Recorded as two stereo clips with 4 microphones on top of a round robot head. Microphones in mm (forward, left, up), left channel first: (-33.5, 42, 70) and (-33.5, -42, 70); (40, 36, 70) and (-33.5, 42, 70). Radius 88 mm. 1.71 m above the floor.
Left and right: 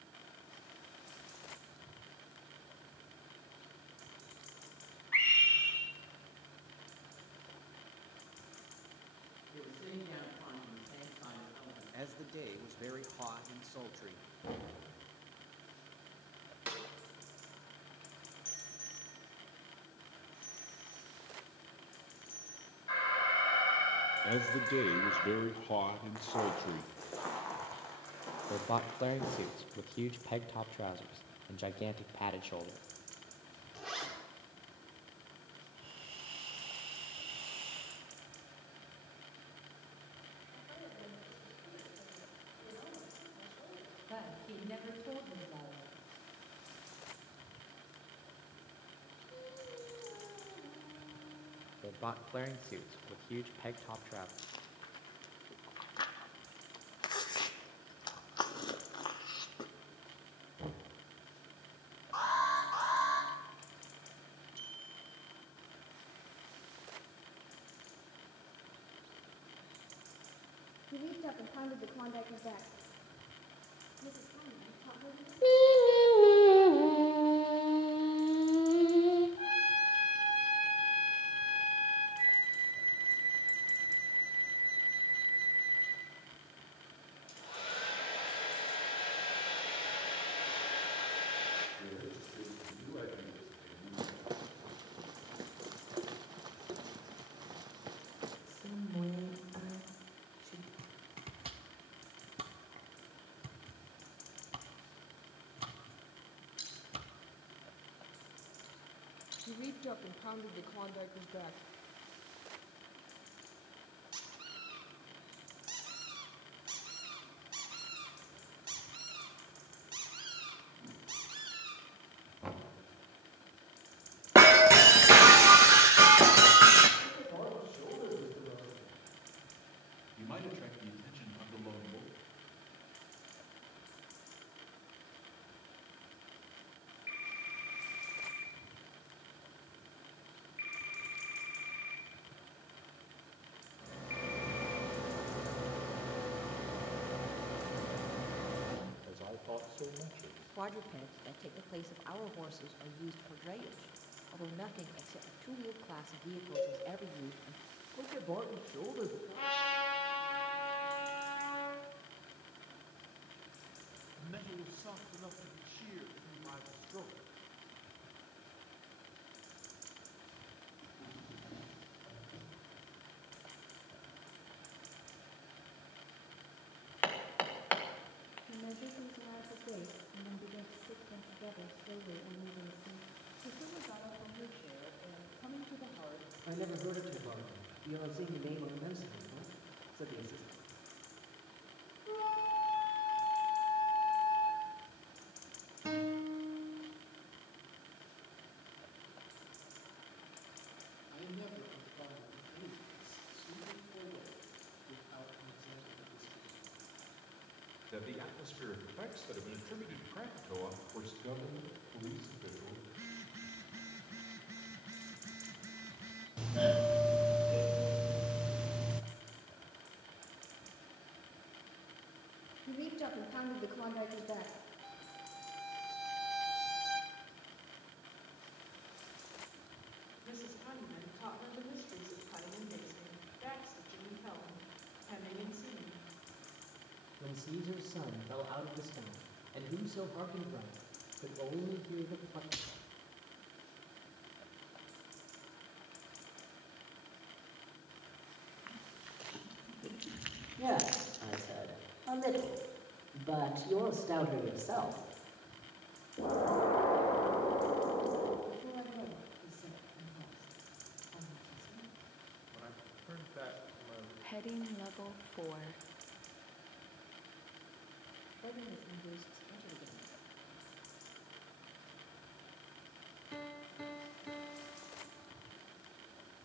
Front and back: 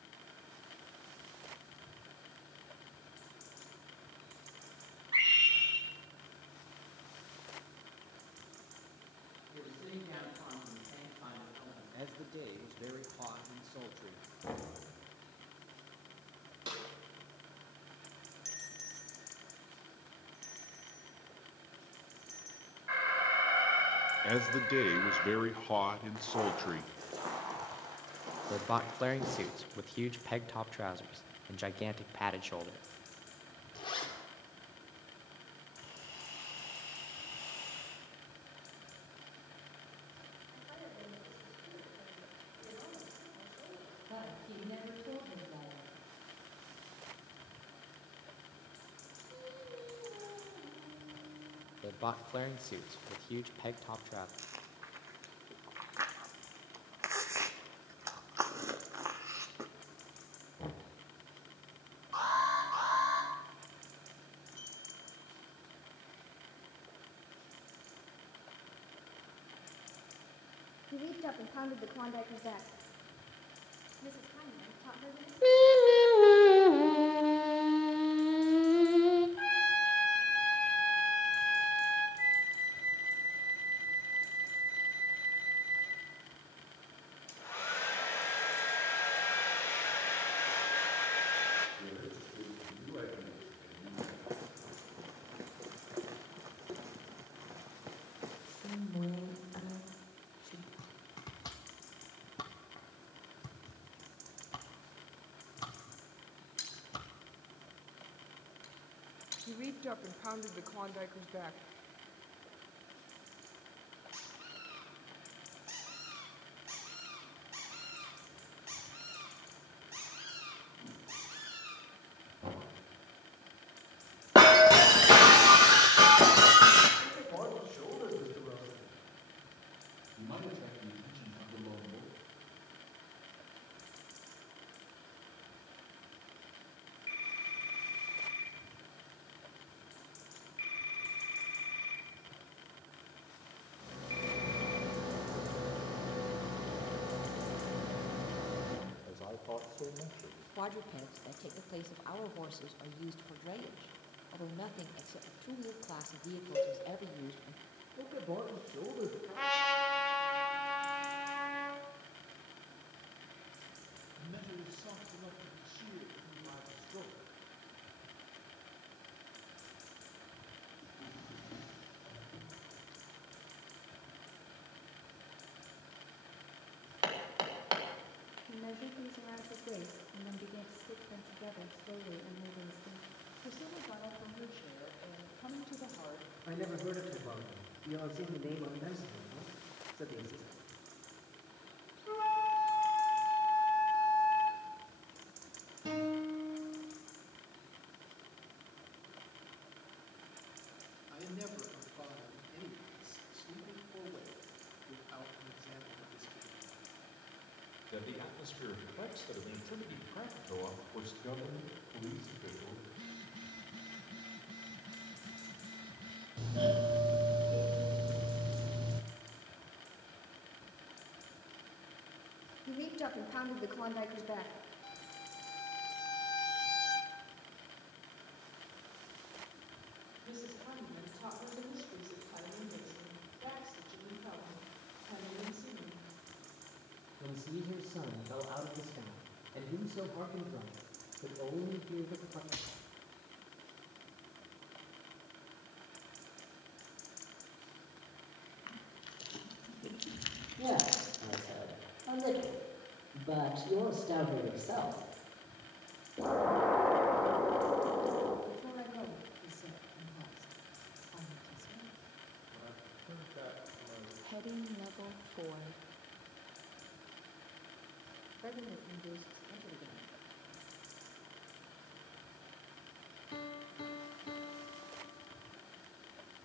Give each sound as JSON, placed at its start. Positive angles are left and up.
{"t": 5.1, "sound": "a scream", "azimuth_deg": 155, "distance_m": 7.0}
{"t": 9.5, "sound": "a woman speaking", "azimuth_deg": 135, "distance_m": 9.0}
{"t": 11.9, "sound": "a man speaking", "azimuth_deg": -140, "distance_m": 1.0}
{"t": 14.4, "sound": "knocking", "azimuth_deg": 55, "distance_m": 3.0}
{"t": 16.7, "sound": "a snare drum", "azimuth_deg": -165, "distance_m": 4.0}
{"t": 18.4, "sound": "a doorbell", "azimuth_deg": 90, "distance_m": 6.5}
{"t": 22.9, "sound": "an alarm", "azimuth_deg": 125, "distance_m": 8.5}
{"t": 24.2, "sound": "a man speaking", "azimuth_deg": 70, "distance_m": 0.6}
{"t": 26.1, "sound": "footsteps", "azimuth_deg": 145, "distance_m": 6.0}
{"t": 28.5, "sound": "a man speaking", "azimuth_deg": 85, "distance_m": 0.5}
{"t": 33.8, "sound": "a zipper", "azimuth_deg": -5, "distance_m": 2.5}
{"t": 35.8, "sound": "a hiss", "azimuth_deg": -70, "distance_m": 3.5}
{"t": 40.5, "sound": "a woman speaking", "azimuth_deg": 125, "distance_m": 9.5}
{"t": 44.1, "sound": "a woman speaking", "azimuth_deg": 170, "distance_m": 4.0}
{"t": 49.3, "sound": "singing", "azimuth_deg": 140, "distance_m": 2.5}
{"t": 51.8, "sound": "a man speaking", "azimuth_deg": 10, "distance_m": 0.8}
{"t": 54.4, "sound": "chewing", "azimuth_deg": 125, "distance_m": 0.9}
{"t": 60.6, "sound": "knocking", "azimuth_deg": -50, "distance_m": 1.0}
{"t": 62.1, "sound": "an alarm", "azimuth_deg": 140, "distance_m": 6.0}
{"t": 64.6, "sound": "a bell", "azimuth_deg": -75, "distance_m": 2.0}
{"t": 70.9, "sound": "a woman speaking", "azimuth_deg": 35, "distance_m": 1.1}
{"t": 74.0, "sound": "a woman speaking", "azimuth_deg": 65, "distance_m": 4.0}
{"t": 75.4, "sound": "singing", "azimuth_deg": 75, "distance_m": 0.9}
{"t": 79.4, "sound": "a trumpet", "azimuth_deg": 70, "distance_m": 2.5}
{"t": 82.2, "sound": "a flute", "azimuth_deg": -110, "distance_m": 1.9}
{"t": 87.3, "sound": "a hair dryer", "azimuth_deg": 50, "distance_m": 2.0}
{"t": 91.8, "sound": "a man speaking", "azimuth_deg": 125, "distance_m": 8.5}
{"t": 93.9, "sound": "a rattle", "azimuth_deg": -130, "distance_m": 0.8}
{"t": 98.5, "sound": "a woman speaking", "azimuth_deg": -40, "distance_m": 3.0}
{"t": 100.7, "sound": "chopping", "azimuth_deg": -60, "distance_m": 0.7}
{"t": 106.6, "sound": "a pop", "azimuth_deg": 45, "distance_m": 5.0}
{"t": 109.5, "sound": "a woman speaking", "azimuth_deg": 110, "distance_m": 1.0}
{"t": 114.1, "sound": "a squeak", "azimuth_deg": -120, "distance_m": 2.5}
{"t": 120.8, "sound": "a whoosh", "azimuth_deg": -50, "distance_m": 3.5}
{"t": 122.4, "sound": "knocking", "azimuth_deg": -175, "distance_m": 1.9}
{"t": 124.3, "sound": "breaking glass", "azimuth_deg": -130, "distance_m": 1.0}
{"t": 127.0, "sound": "a man speaking", "azimuth_deg": 70, "distance_m": 7.0}
{"t": 130.2, "sound": "a man speaking", "azimuth_deg": 165, "distance_m": 4.5}
{"t": 137.1, "sound": "a phone ringing", "azimuth_deg": -20, "distance_m": 1.1}
{"t": 143.8, "sound": "a rattle", "azimuth_deg": 160, "distance_m": 5.5}
{"t": 148.9, "sound": "a man speaking", "azimuth_deg": -60, "distance_m": 1.5}
{"t": 150.6, "sound": "a woman speaking", "azimuth_deg": 0, "distance_m": 1.1}
{"t": 156.6, "sound": "a cowbell", "azimuth_deg": 55, "distance_m": 2.5}
{"t": 158.0, "sound": "a man speaking", "azimuth_deg": -160, "distance_m": 1.5}
{"t": 159.3, "sound": "a trumpet", "azimuth_deg": 85, "distance_m": 3.0}
{"t": 164.2, "sound": "a man speaking", "azimuth_deg": -160, "distance_m": 2.5}
{"t": 170.8, "sound": "a drawer", "azimuth_deg": 30, "distance_m": 2.0}
{"t": 177.0, "sound": "hammering", "azimuth_deg": 160, "distance_m": 1.6}
{"t": 178.5, "sound": "a woman speaking", "azimuth_deg": 40, "distance_m": 1.6}
{"t": 183.4, "sound": "a woman speaking", "azimuth_deg": 20, "distance_m": 3.0}
{"t": 186.5, "sound": "a man speaking", "azimuth_deg": -95, "distance_m": 2.5}
{"t": 192.1, "sound": "a flute", "azimuth_deg": 55, "distance_m": 3.0}
{"t": 195.8, "sound": "a guitar", "azimuth_deg": -145, "distance_m": 2.5}
{"t": 201.1, "sound": "a man speaking", "azimuth_deg": 100, "distance_m": 4.0}
{"t": 207.9, "sound": "a man speaking", "azimuth_deg": -10, "distance_m": 3.0}
{"t": 211.2, "sound": "a man speaking", "azimuth_deg": -50, "distance_m": 3.5}
{"t": 212.9, "sound": "a phone buzzing", "azimuth_deg": -145, "distance_m": 0.9}
{"t": 216.4, "sound": "a doorbell", "azimuth_deg": -170, "distance_m": 0.8}
{"t": 222.7, "sound": "a woman speaking", "azimuth_deg": 35, "distance_m": 2.5}
{"t": 224.8, "sound": "a violin", "azimuth_deg": -5, "distance_m": 0.7}
{"t": 230.2, "sound": "a woman speaking", "azimuth_deg": 155, "distance_m": 5.5}
{"t": 237.2, "sound": "a man speaking", "azimuth_deg": -140, "distance_m": 2.5}
{"t": 242.5, "sound": "a splash", "azimuth_deg": -175, "distance_m": 1.2}
{"t": 248.7, "sound": "crushing", "azimuth_deg": -10, "distance_m": 0.8}
{"t": 250.6, "sound": "a man speaking", "azimuth_deg": -160, "distance_m": 4.0}
{"t": 256.2, "sound": "an explosion", "azimuth_deg": 90, "distance_m": 4.0}
{"t": 258.5, "sound": "a woman speaking", "azimuth_deg": 40, "distance_m": 4.0}
{"t": 262.5, "sound": "a man speaking", "azimuth_deg": -170, "distance_m": 1.9}
{"t": 264.2, "sound": "a woman speaking", "azimuth_deg": 165, "distance_m": 0.9}
{"t": 268.4, "sound": "a woman speaking", "azimuth_deg": 105, "distance_m": 1.8}
{"t": 273.3, "sound": "a piano", "azimuth_deg": 0, "distance_m": 1.0}